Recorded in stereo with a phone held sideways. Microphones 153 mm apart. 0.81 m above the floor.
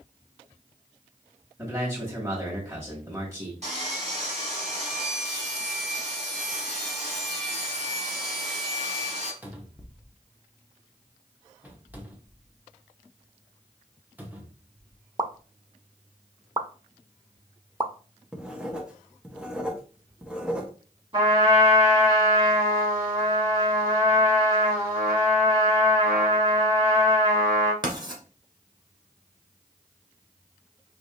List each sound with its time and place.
1.6 s a man speaking: 20° right (ahead or behind), 1.9 m
3.6 s sawing: 50° right (ahead or behind), 2 m
9.4 s a cupboard door: 10° right (ahead or behind), 0.9 m
15.2 s a pop: 30° right (ahead or behind), 0.5 m
18.3 s writing: 5° right (ahead or behind), 0.9 m
21.1 s a trumpet: 40° right (ahead or behind), 3.5 m
27.8 s writing: 30° right (ahead or behind), 1.6 m